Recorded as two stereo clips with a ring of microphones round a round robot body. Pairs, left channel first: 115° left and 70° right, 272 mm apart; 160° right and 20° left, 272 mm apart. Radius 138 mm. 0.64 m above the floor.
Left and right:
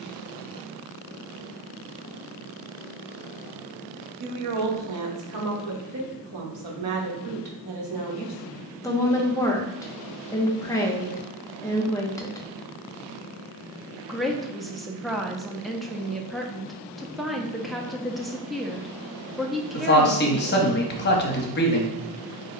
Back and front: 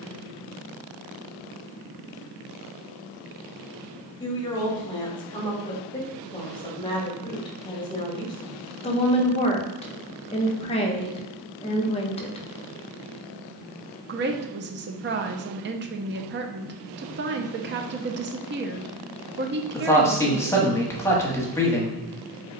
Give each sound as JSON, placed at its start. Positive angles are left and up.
{"t": 4.2, "sound": "a woman speaking", "azimuth_deg": -85, "distance_m": 1.5}
{"t": 8.8, "sound": "a woman speaking", "azimuth_deg": 175, "distance_m": 0.7}
{"t": 14.1, "sound": "a woman speaking", "azimuth_deg": 20, "distance_m": 0.6}
{"t": 19.7, "sound": "a man speaking", "azimuth_deg": 125, "distance_m": 1.0}